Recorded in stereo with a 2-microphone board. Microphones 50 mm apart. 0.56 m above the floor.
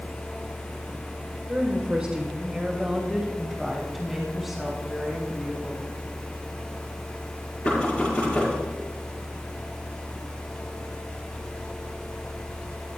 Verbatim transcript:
During the first evening, Arabella did contrive to make herself very agreeable.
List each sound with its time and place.
1.5 s a woman speaking: 25° right (ahead or behind), 1.8 m; by 5.9 s centre (ahead or behind), 3.5 m
7.7 s knocking: 25° left (ahead or behind), 6.5 m